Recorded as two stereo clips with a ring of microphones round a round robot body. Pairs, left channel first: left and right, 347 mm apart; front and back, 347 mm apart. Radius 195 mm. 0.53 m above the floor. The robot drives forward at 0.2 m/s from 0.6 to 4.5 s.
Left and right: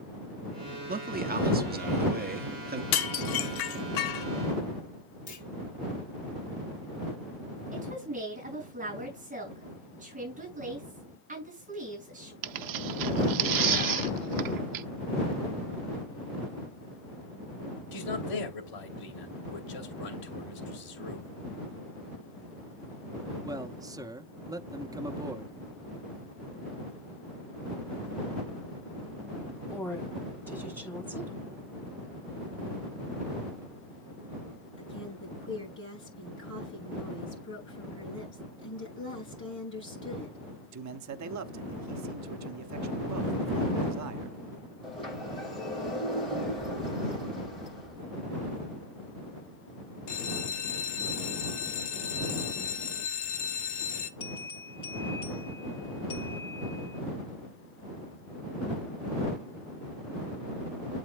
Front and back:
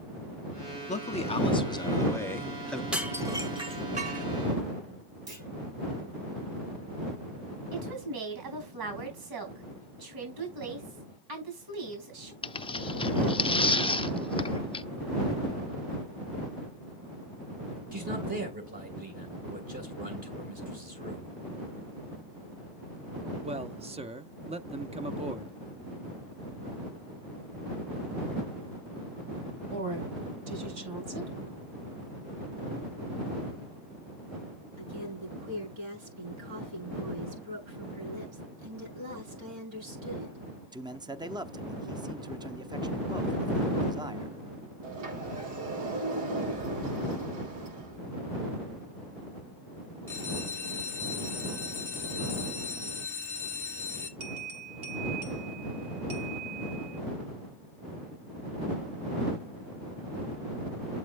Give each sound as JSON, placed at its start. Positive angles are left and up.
{"t": 0.9, "sound": "a man speaking", "azimuth_deg": -50, "distance_m": 1.3}
{"t": 2.9, "sound": "dishes clattering", "azimuth_deg": 95, "distance_m": 0.7}
{"t": 5.3, "sound": "a clunk", "azimuth_deg": 135, "distance_m": 4.0}
{"t": 7.7, "sound": "a woman speaking", "azimuth_deg": -160, "distance_m": 4.0}
{"t": 12.4, "sound": "tearing paper", "azimuth_deg": -75, "distance_m": 0.6}
{"t": 17.9, "sound": "a man speaking", "azimuth_deg": 115, "distance_m": 3.0}
{"t": 23.4, "sound": "a man speaking", "azimuth_deg": -145, "distance_m": 0.6}
{"t": 29.7, "sound": "a woman speaking", "azimuth_deg": 175, "distance_m": 3.5}
{"t": 34.8, "sound": "a woman speaking", "azimuth_deg": 150, "distance_m": 7.5}
{"t": 40.7, "sound": "a man speaking", "azimuth_deg": -105, "distance_m": 0.8}
{"t": 44.8, "sound": "a sliding door", "azimuth_deg": 165, "distance_m": 6.0}
{"t": 50.1, "sound": "a bell", "azimuth_deg": 85, "distance_m": 1.5}
{"t": 54.2, "sound": "a bell", "azimuth_deg": 150, "distance_m": 7.0}